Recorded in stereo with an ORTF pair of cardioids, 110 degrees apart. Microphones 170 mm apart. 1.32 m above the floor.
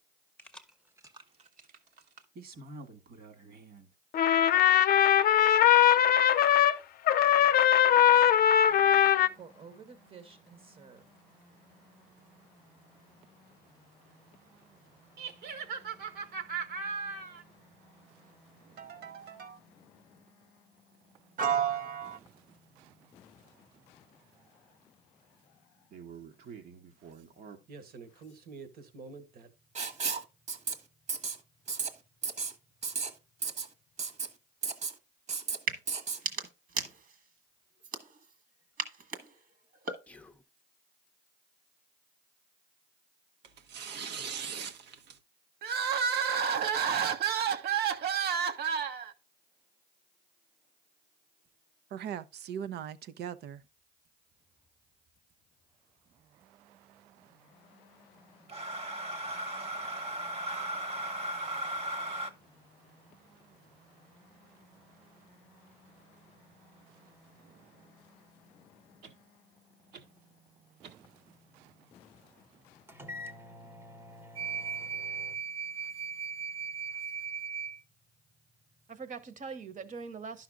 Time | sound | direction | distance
0.4 | keys jangling | 10° left | 1.2 m
2.4 | a man speaking | 60° right | 1.8 m
4.1 | a trumpet | 55° left | 0.5 m
9.4 | a woman speaking | 40° right | 1.2 m
15.2 | laughter | 60° right | 1.4 m
18.8 | a ringtone | 70° right | 2.0 m
21.4 | a piano | 50° right | 0.8 m
25.9 | a man speaking | 55° right | 1.2 m
27.7 | a man speaking | 60° right | 1.6 m
29.8 | writing | 40° right | 1.4 m
35.7 | a crack | 55° right | 1.6 m
40.1 | whispering | 5° left | 0.8 m
43.4 | tearing paper | 70° right | 1.1 m
45.6 | crying | 60° right | 1.1 m
51.9 | a woman speaking | 65° right | 0.7 m
58.5 | breathing | 35° right | 1.3 m
69.0 | a whoosh | 70° right | 1.4 m
72.9 | a microwave | 15° right | 1.0 m
74.3 | a flute | 35° right | 0.9 m
78.9 | a woman speaking | 45° right | 1.3 m